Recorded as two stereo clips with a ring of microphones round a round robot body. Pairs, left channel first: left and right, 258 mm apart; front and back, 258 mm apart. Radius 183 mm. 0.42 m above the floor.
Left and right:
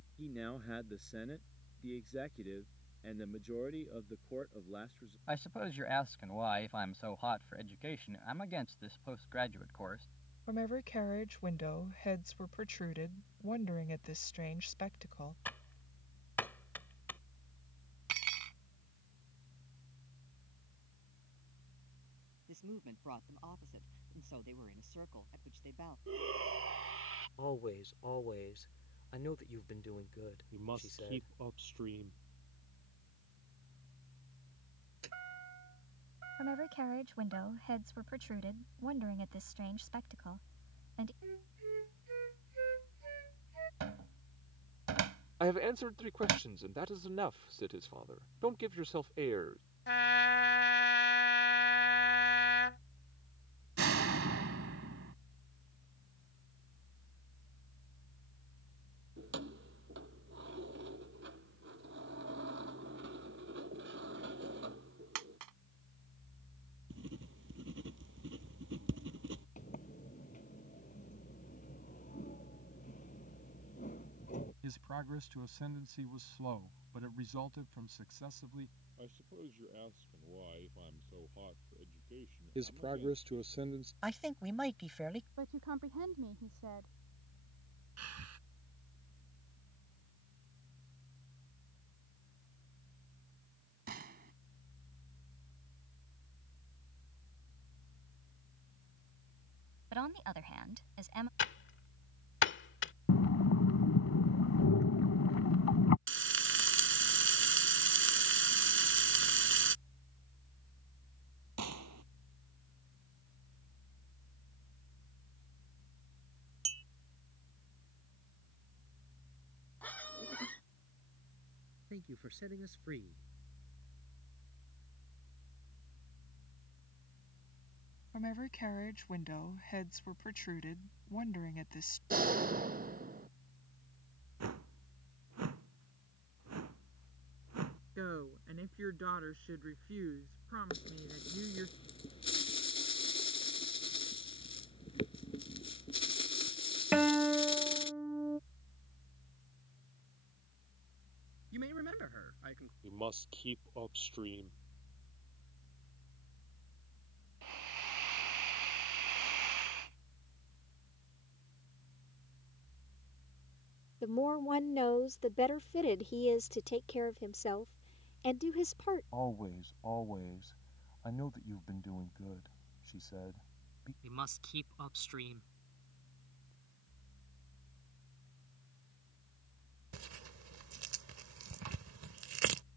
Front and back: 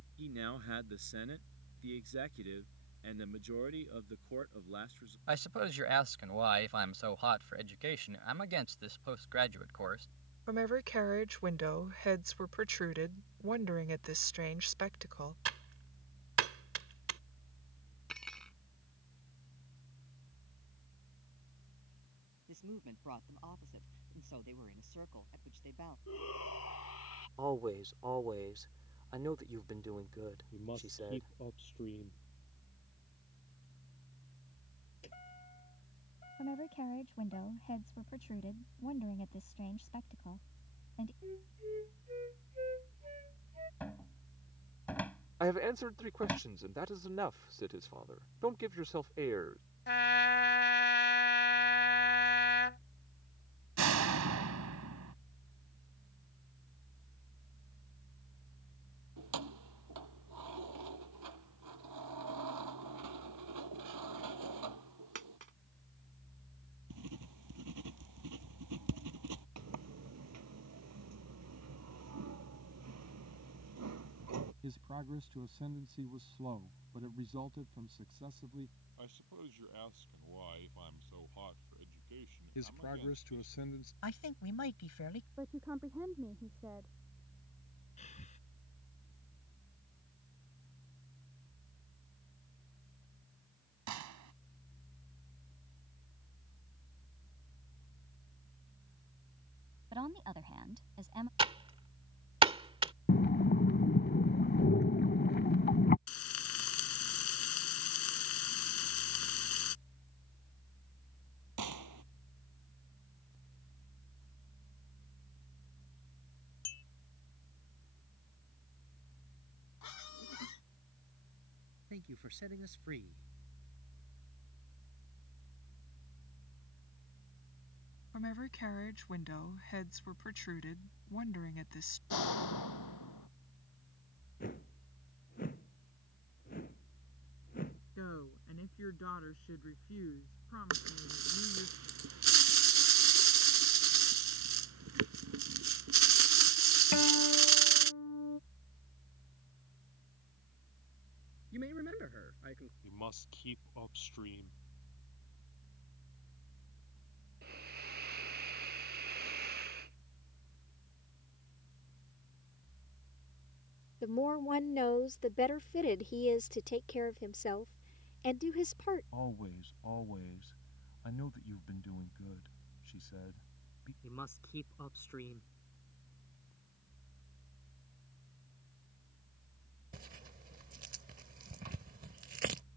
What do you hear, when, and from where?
0.2 s a man speaking: straight behind
5.3 s a man speaking: 175° left
10.5 s a woman speaking: 155° left
15.4 s typing on a keyboard: 170° left
18.1 s cutlery clinking: 90° right
22.5 s a woman speaking: 135° right
26.1 s a shout: 55° right
27.4 s a man speaking: 115° left
30.5 s a man speaking: 75° right
35.0 s a chime: 75° right
36.4 s a woman speaking: 70° right
41.2 s a flute: 105° right
43.8 s a cupboard door: 85° right
45.4 s a man speaking: 125° right
49.9 s a trumpet: 45° left
53.8 s a door slam: 145° right
59.2 s keys jangling: 155° right
65.2 s a dropped coin: 115° right
66.9 s writing: 150° right
69.6 s a sliding door: 160° left
74.6 s a man speaking: 105° right
79.0 s a man speaking: 160° right
82.5 s a man speaking: 20° right
84.0 s a man speaking: straight ahead
85.4 s a woman speaking: 95° right
88.0 s breathing: 70° right
93.9 s a gunshot: 155° right
99.9 s a woman speaking: 105° right
101.4 s typing on a keyboard: 115° left
103.1 s breathing: 55° left
106.1 s frying: 50° right
111.6 s a gunshot: 140° right
116.7 s a clink: 20° right
119.8 s a squeak: 5° left
121.9 s a man speaking: 145° right
128.1 s a woman speaking: 35° left
132.1 s a door slam: 35° right
134.4 s a whoosh: 70° right
138.0 s a woman speaking: 50° right
140.7 s a rattle: 165° left
146.9 s a guitar: 5° right
151.5 s a man speaking: 115° right
152.8 s a man speaking: 20° right
157.4 s a hiss: 115° right
164.0 s a woman speaking: 40° left
169.1 s a man speaking: 15° left
174.0 s a man speaking: 85° right
179.9 s tearing paper: 120° right